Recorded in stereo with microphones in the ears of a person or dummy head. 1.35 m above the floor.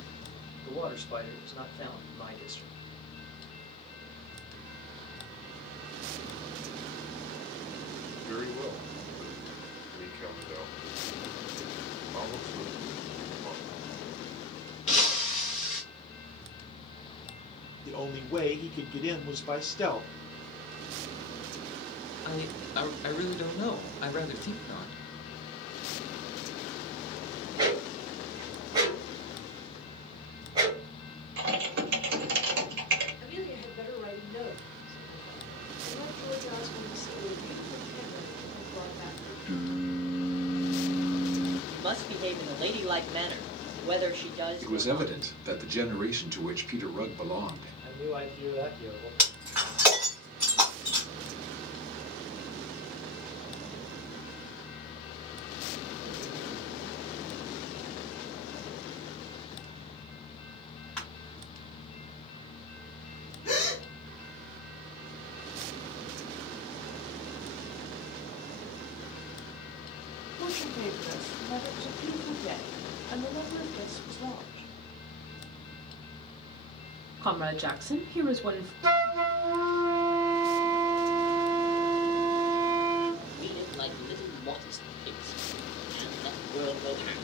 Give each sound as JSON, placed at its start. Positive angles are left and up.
{"t": 0.7, "sound": "a man speaking", "side_deg": 20, "distance_m": 1.5}
{"t": 8.3, "sound": "a man speaking", "side_deg": -10, "distance_m": 2.0}
{"t": 14.9, "sound": "breaking glass", "side_deg": 35, "distance_m": 0.9}
{"t": 17.9, "sound": "a man speaking", "side_deg": 25, "distance_m": 0.6}
{"t": 22.2, "sound": "a man speaking", "side_deg": 45, "distance_m": 0.8}
{"t": 27.6, "sound": "a dog barking", "side_deg": -25, "distance_m": 1.4}
{"t": 31.4, "sound": "typing on a keyboard", "side_deg": -60, "distance_m": 0.8}
{"t": 33.2, "sound": "a woman speaking", "side_deg": 45, "distance_m": 1.4}
{"t": 39.5, "sound": "singing", "side_deg": 0, "distance_m": 2.5}
{"t": 41.7, "sound": "a woman speaking", "side_deg": -30, "distance_m": 0.7}
{"t": 44.6, "sound": "a man speaking", "side_deg": -15, "distance_m": 0.8}
{"t": 47.8, "sound": "a man speaking", "side_deg": -5, "distance_m": 1.9}
{"t": 49.2, "sound": "breaking glass", "side_deg": -15, "distance_m": 2.0}
{"t": 56.0, "sound": "a splash", "side_deg": -40, "distance_m": 1.2}
{"t": 61.0, "sound": "crushing", "side_deg": 0, "distance_m": 2.0}
{"t": 63.5, "sound": "a gasp", "side_deg": 30, "distance_m": 1.1}
{"t": 70.4, "sound": "a woman speaking", "side_deg": 25, "distance_m": 0.8}
{"t": 77.2, "sound": "a woman speaking", "side_deg": -15, "distance_m": 0.8}
{"t": 78.8, "sound": "a flute", "side_deg": -20, "distance_m": 0.8}
{"t": 83.4, "sound": "a man speaking", "side_deg": 40, "distance_m": 1.2}